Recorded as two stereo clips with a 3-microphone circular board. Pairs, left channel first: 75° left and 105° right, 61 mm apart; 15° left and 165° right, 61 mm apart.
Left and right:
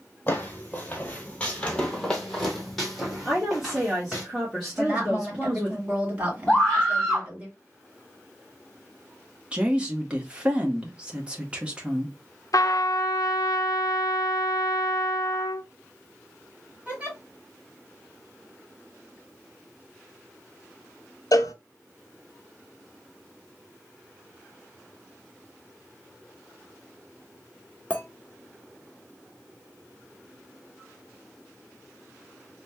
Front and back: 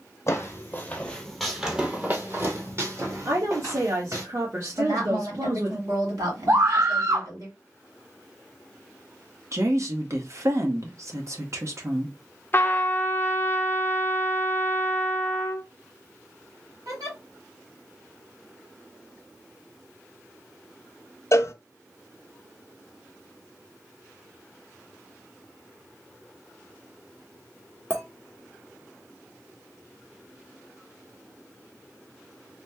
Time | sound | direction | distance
0.3 | footsteps | 30° left | 1.4 m
3.2 | a woman speaking | 165° left | 1.5 m
4.8 | a woman speaking | 175° right | 3 m
6.5 | a scream | 160° left | 2.5 m
9.5 | a woman speaking | 170° right | 1.1 m
12.5 | a trumpet | 70° left | 0.6 m
16.9 | a giggle | 175° right | 3 m
21.3 | a cowbell | 55° left | 0.5 m
27.9 | a clink | 145° left | 1.0 m